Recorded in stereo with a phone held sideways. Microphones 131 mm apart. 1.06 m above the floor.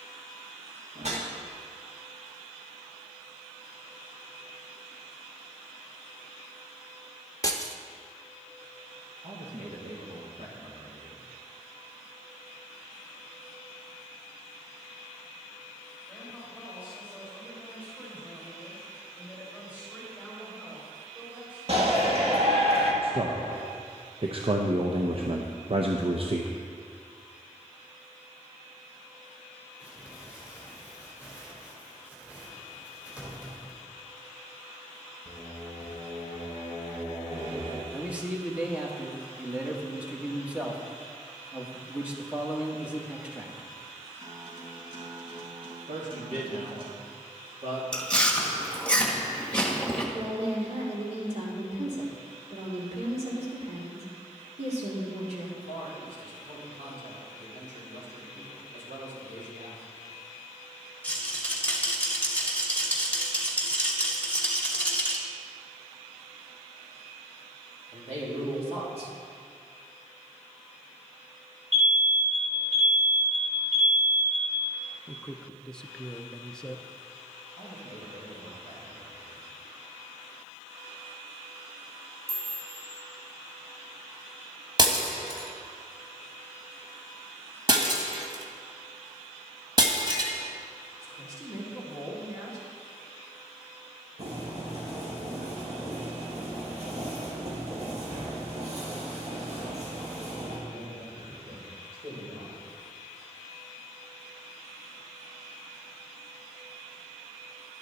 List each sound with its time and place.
0.9 s a whoosh: 55° right (ahead or behind), 2 m
7.4 s breaking glass: 25° left (ahead or behind), 0.8 m
9.2 s a man speaking: 60° right (ahead or behind), 1.5 m
16.1 s a woman speaking: 15° right (ahead or behind), 4.5 m
21.7 s a shout: 50° right (ahead or behind), 2 m
23.0 s a man speaking: 45° right (ahead or behind), 0.7 m
29.8 s crumpling: 10° right (ahead or behind), 3 m
35.2 s singing: 55° right (ahead or behind), 2 m
37.9 s a man speaking: 10° right (ahead or behind), 1.4 m
44.2 s a guitar: 45° right (ahead or behind), 4 m
45.9 s a man speaking: 70° right (ahead or behind), 2.5 m
47.9 s chewing: 10° left (ahead or behind), 1.5 m
50.1 s a woman speaking: 55° right (ahead or behind), 2.5 m
55.6 s a man speaking: 80° right, 3.5 m
61.0 s a rattle: 10° left (ahead or behind), 1.8 m
67.9 s a man speaking: 50° right (ahead or behind), 2.5 m
71.7 s a fire alarm: 55° right (ahead or behind), 4.5 m
75.1 s a man speaking: 5° left (ahead or behind), 0.6 m
77.6 s a man speaking: 65° right (ahead or behind), 3.5 m
82.3 s a chime: 20° right (ahead or behind), 2 m
84.8 s breaking glass: 35° right (ahead or behind), 1.4 m
91.0 s a man speaking: 25° right (ahead or behind), 2 m
94.2 s boiling: 55° right (ahead or behind), 4.5 m
100.7 s a man speaking: 55° right (ahead or behind), 4 m